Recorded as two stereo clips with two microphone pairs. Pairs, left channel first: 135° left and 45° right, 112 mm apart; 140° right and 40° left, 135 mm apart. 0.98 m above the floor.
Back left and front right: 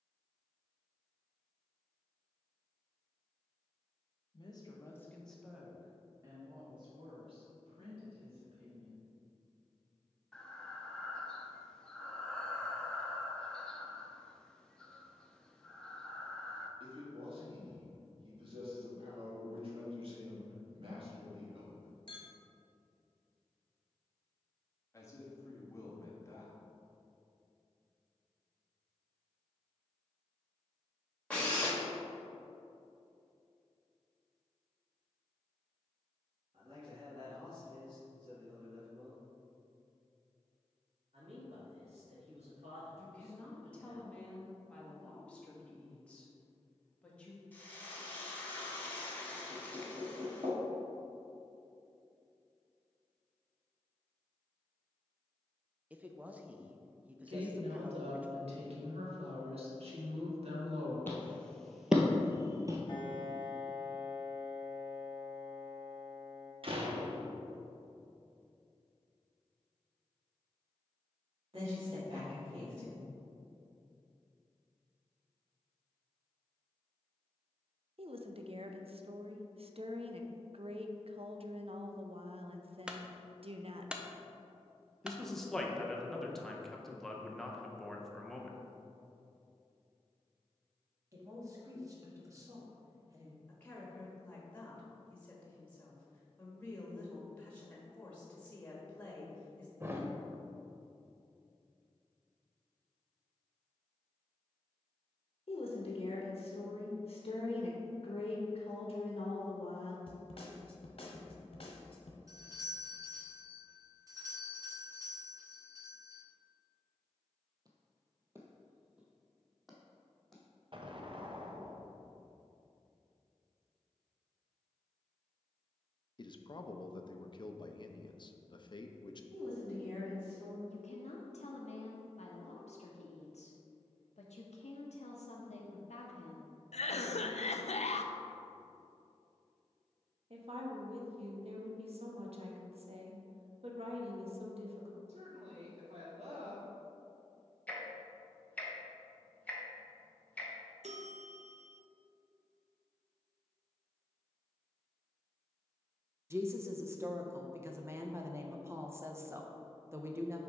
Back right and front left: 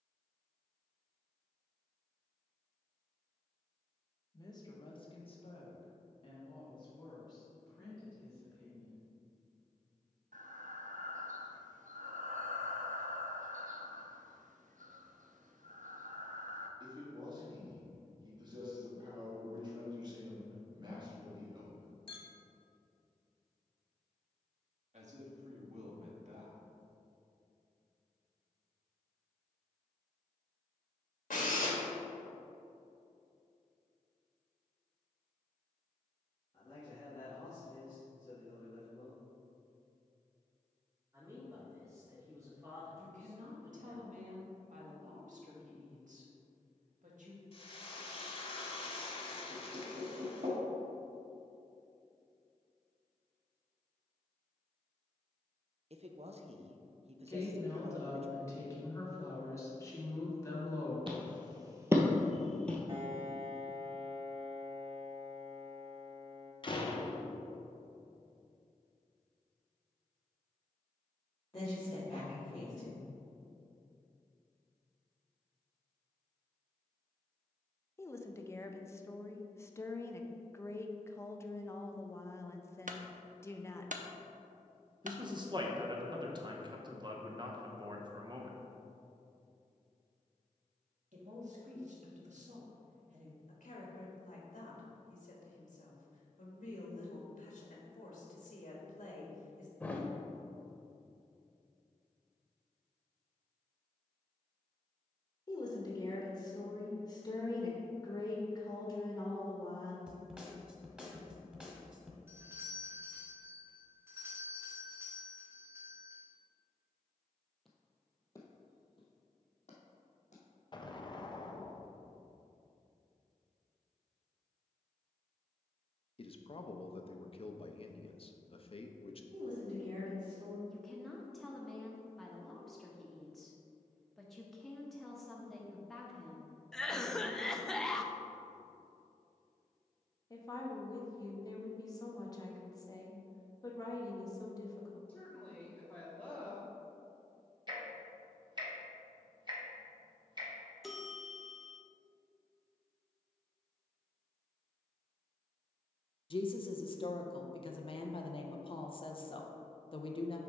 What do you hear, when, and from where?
4.3 s a woman speaking: 165° left, 1.2 m; by 9.1 s 70° right, 3 m
10.3 s breathing: 55° left, 0.6 m
16.8 s a man speaking: 15° right, 1.8 m
22.1 s a clink: 170° left, 0.9 m
24.9 s a man speaking: 70° left, 1.4 m
31.3 s a drill: 150° right, 1.4 m
36.5 s a man speaking: 80° right, 2 m
41.1 s a man speaking: 30° right, 1.6 m
43.0 s a woman speaking: 55° left, 1.7 m
47.5 s frying: 160° right, 1.2 m
49.5 s knocking: 5° left, 1.4 m
55.9 s a man speaking: 30° left, 0.6 m
57.3 s a woman speaking: 70° right, 1.7 m
61.1 s footsteps: 70° left, 1.3 m; by 62.8 s 65° right, 1.1 m
62.9 s a piano: 90° left, 0.9 m
66.6 s a door slam: 85° right, 0.8 m
71.5 s a woman speaking: 85° right, 2.0 m
78.0 s a woman speaking: 70° right, 0.5 m
82.9 s a clunk: 35° left, 0.5 m
85.0 s a man speaking: 50° left, 0.8 m
91.1 s a woman speaking: 15° left, 1.6 m
93.5 s a woman speaking: 150° right, 1.3 m
99.8 s a thud: 75° right, 0.7 m
105.5 s a woman speaking: 165° left, 0.9 m
110.1 s a snare drum: 125° left, 1.3 m
112.3 s a doorbell: 15° right, 1.4 m
117.7 s footsteps: 50° right, 1.1 m; by 120.4 s 140° right, 1.9 m
120.7 s an explosion: 85° right, 0.6 m
126.2 s a man speaking: 175° left, 0.5 m
129.3 s a woman speaking: 50° left, 1.8 m
130.7 s a woman speaking: 130° left, 0.7 m
136.7 s a cough: 135° left, 0.5 m
140.3 s a woman speaking: 75° right, 0.9 m
145.1 s a woman speaking: 60° right, 2 m
147.7 s ticking: 65° left, 1.0 m
150.8 s a bell: 45° right, 0.6 m
156.3 s a woman speaking: 110° right, 0.6 m